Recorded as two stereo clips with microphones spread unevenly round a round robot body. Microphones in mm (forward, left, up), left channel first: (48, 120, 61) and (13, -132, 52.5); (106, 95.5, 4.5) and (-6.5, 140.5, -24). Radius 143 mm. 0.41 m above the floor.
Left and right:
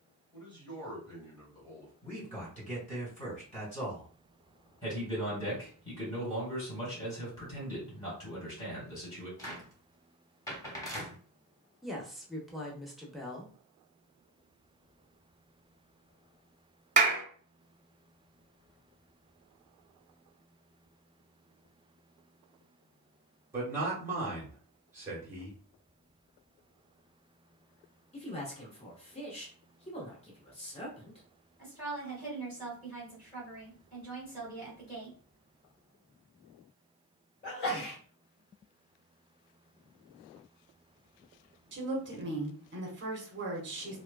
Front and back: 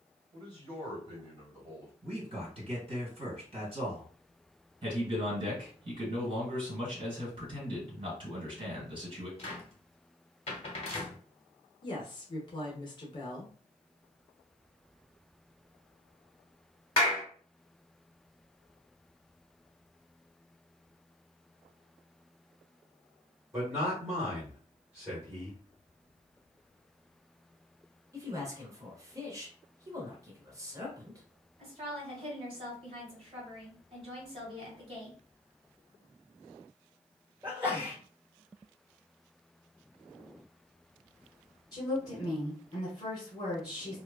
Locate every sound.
0.3 s a man speaking: 150° left, 1.7 m
2.0 s a man speaking: 150° left, 1.7 m
4.8 s a man speaking: 155° left, 1.8 m
9.4 s a cupboard door: 10° left, 1.2 m
11.8 s a woman speaking: 15° right, 0.8 m
17.0 s a clap: 75° right, 1.1 m
23.5 s a man speaking: 165° right, 1.1 m
28.1 s a man speaking: 140° left, 1.1 m
31.6 s a woman speaking: 140° left, 1.5 m
37.4 s a sneeze: 110° left, 1.1 m
41.7 s a woman speaking: 95° right, 1.0 m